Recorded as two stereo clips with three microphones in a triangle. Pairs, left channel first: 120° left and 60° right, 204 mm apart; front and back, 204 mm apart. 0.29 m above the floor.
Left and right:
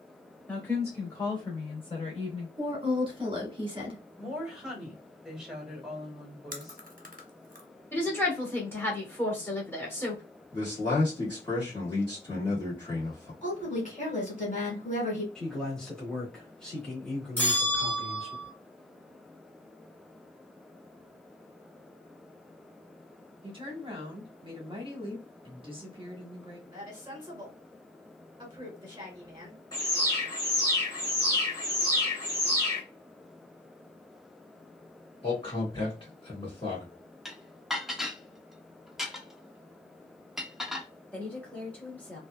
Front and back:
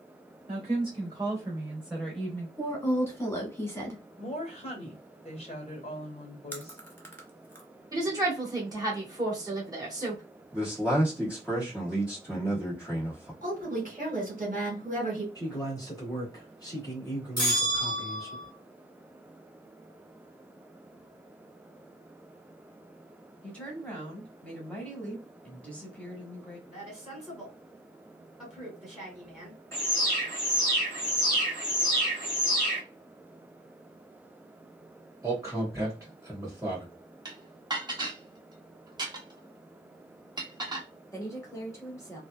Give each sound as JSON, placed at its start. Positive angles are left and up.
{"t": 0.5, "sound": "a woman speaking", "azimuth_deg": -165, "distance_m": 1.0}
{"t": 2.6, "sound": "a woman speaking", "azimuth_deg": -60, "distance_m": 1.1}
{"t": 4.2, "sound": "a woman speaking", "azimuth_deg": 25, "distance_m": 1.2}
{"t": 6.5, "sound": "chewing", "azimuth_deg": -75, "distance_m": 0.7}
{"t": 7.9, "sound": "a woman speaking", "azimuth_deg": 175, "distance_m": 1.1}
{"t": 10.5, "sound": "a man speaking", "azimuth_deg": 110, "distance_m": 1.6}
{"t": 13.4, "sound": "a woman speaking", "azimuth_deg": 155, "distance_m": 1.7}
{"t": 15.3, "sound": "a man speaking", "azimuth_deg": 40, "distance_m": 1.1}
{"t": 17.4, "sound": "a bell", "azimuth_deg": 50, "distance_m": 1.7}
{"t": 23.4, "sound": "a woman speaking", "azimuth_deg": -75, "distance_m": 1.0}
{"t": 26.7, "sound": "a woman speaking", "azimuth_deg": -95, "distance_m": 1.2}
{"t": 29.7, "sound": "an alarm", "azimuth_deg": 65, "distance_m": 2.0}
{"t": 35.2, "sound": "a man speaking", "azimuth_deg": 125, "distance_m": 1.4}
{"t": 37.2, "sound": "dishes clattering", "azimuth_deg": -145, "distance_m": 0.6}
{"t": 41.1, "sound": "a woman speaking", "azimuth_deg": 50, "distance_m": 1.1}